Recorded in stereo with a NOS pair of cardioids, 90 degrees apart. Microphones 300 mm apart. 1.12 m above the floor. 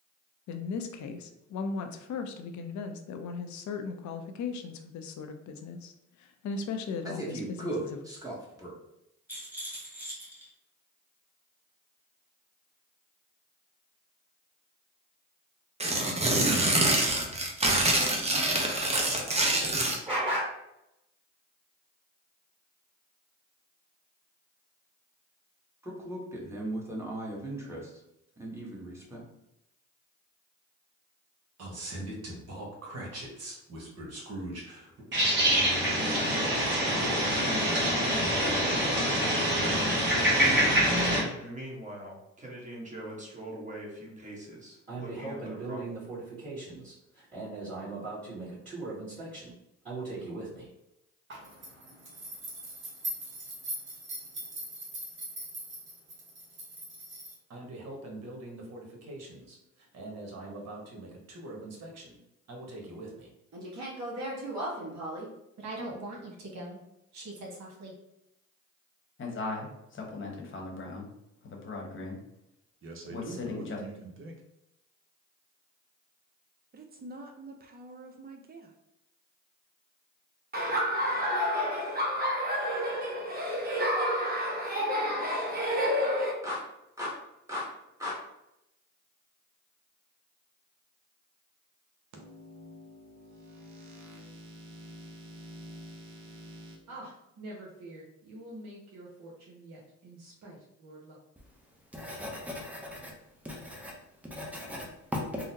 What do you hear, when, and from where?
0.5 s a woman speaking: 65° left, 0.6 m
7.0 s a man speaking: 10° right, 1.1 m
9.3 s a rattle: 5° right, 1.6 m
15.8 s tearing paper: 20° right, 0.7 m
20.1 s a dog barking: 20° right, 1.6 m
25.8 s a man speaking: 10° right, 1.1 m
31.6 s a man speaking: 55° right, 1.2 m
35.1 s a bird: 40° right, 1.4 m
41.3 s a man speaking: 25° right, 1.2 m
44.9 s a man speaking: 25° right, 1.7 m
51.3 s a zipper: 40° right, 1.1 m
57.5 s a man speaking: 60° right, 1.1 m
63.5 s a woman speaking: 65° right, 1.9 m
65.6 s a woman speaking: 65° right, 1.2 m
69.2 s a man speaking: 40° left, 1.0 m
72.8 s a man speaking: 45° right, 0.8 m
76.7 s a woman speaking: 30° right, 0.6 m
80.5 s laughter: 30° right, 1.2 m
86.4 s a clap: 10° right, 1.2 m
92.1 s a microwave: 65° right, 0.7 m
96.9 s a woman speaking: 60° right, 0.8 m
101.4 s writing: 5° right, 0.7 m